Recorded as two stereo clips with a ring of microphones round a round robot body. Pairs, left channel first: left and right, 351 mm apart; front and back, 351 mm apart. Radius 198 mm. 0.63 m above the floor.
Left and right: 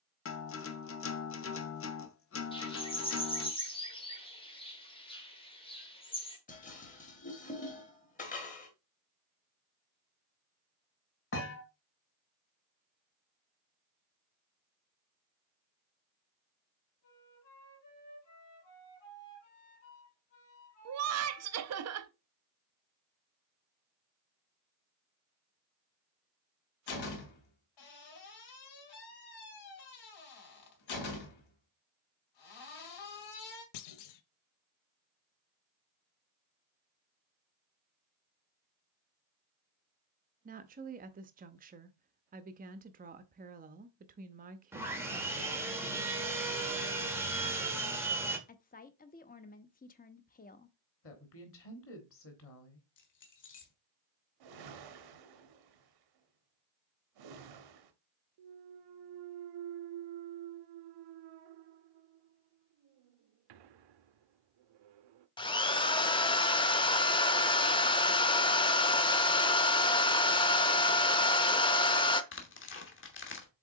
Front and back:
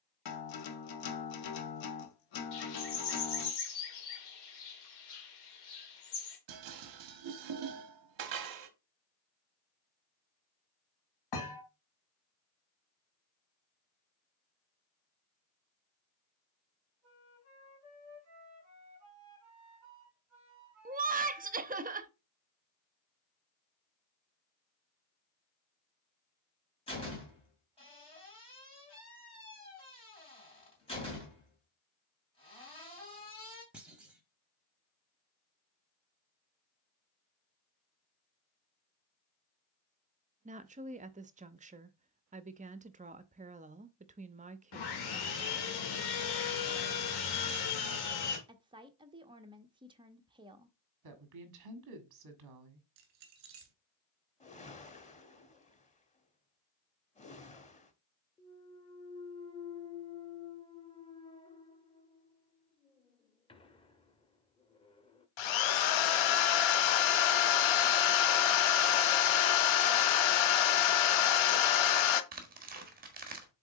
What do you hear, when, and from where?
0.2 s a guitar: 35° left, 0.8 m
2.5 s a bird: 15° left, 1.8 m
6.5 s dishes clattering: 155° left, 0.9 m
11.3 s a thud: 30° left, 2 m
17.0 s a flute: 95° left, 4.5 m
20.9 s laughter: 120° right, 0.7 m
26.9 s a door slam: 75° left, 2.5 m
33.7 s a clunk: 95° left, 0.7 m
40.5 s a woman speaking: 130° right, 0.5 m
44.7 s sawing: 5° right, 1.7 m
48.5 s a woman speaking: 120° left, 0.7 m
51.0 s a woman speaking: 145° left, 1.4 m
53.0 s keys jangling: 150° left, 1.4 m
54.4 s a whoosh: 70° right, 1.1 m
58.4 s a clunk: 75° right, 0.6 m
65.4 s a drill: 15° left, 0.7 m
72.3 s tearing paper: 125° left, 1.4 m